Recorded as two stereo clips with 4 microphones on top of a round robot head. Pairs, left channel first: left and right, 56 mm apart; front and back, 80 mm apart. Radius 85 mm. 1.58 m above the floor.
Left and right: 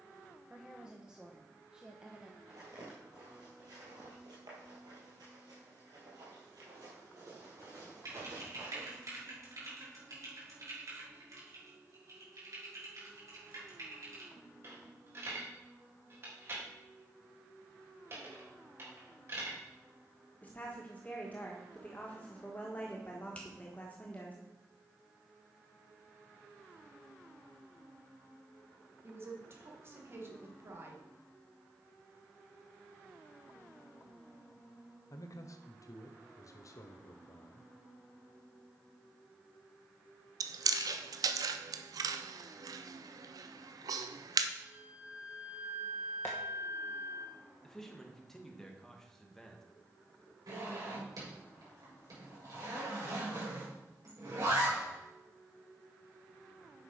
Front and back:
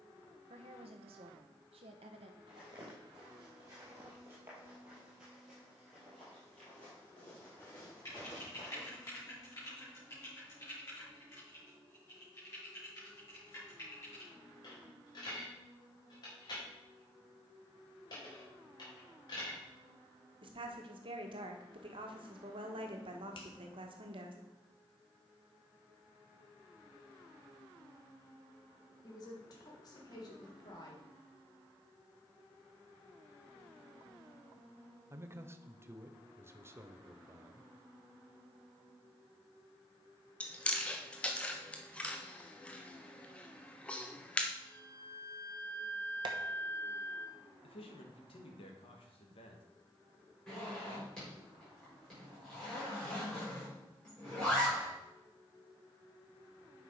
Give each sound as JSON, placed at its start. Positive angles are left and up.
{"t": 0.5, "sound": "a woman speaking", "azimuth_deg": -170, "distance_m": 1.0}
{"t": 2.5, "sound": "footsteps", "azimuth_deg": -135, "distance_m": 3.0}
{"t": 8.1, "sound": "typing on a keyboard", "azimuth_deg": -65, "distance_m": 5.5}
{"t": 14.6, "sound": "a dropped coin", "azimuth_deg": -45, "distance_m": 3.5}
{"t": 20.4, "sound": "a woman speaking", "azimuth_deg": 160, "distance_m": 1.5}
{"t": 23.4, "sound": "a finger snap", "azimuth_deg": 20, "distance_m": 2.0}
{"t": 29.0, "sound": "a woman speaking", "azimuth_deg": -45, "distance_m": 2.5}
{"t": 35.1, "sound": "a man speaking", "azimuth_deg": 120, "distance_m": 0.9}
{"t": 40.4, "sound": "chewing", "azimuth_deg": -75, "distance_m": 0.5}
{"t": 44.6, "sound": "a flute", "azimuth_deg": -65, "distance_m": 4.5}
{"t": 46.2, "sound": "tapping", "azimuth_deg": 155, "distance_m": 1.0}
{"t": 47.6, "sound": "a man speaking", "azimuth_deg": 5, "distance_m": 1.9}
{"t": 50.5, "sound": "a zipper", "azimuth_deg": -80, "distance_m": 5.5}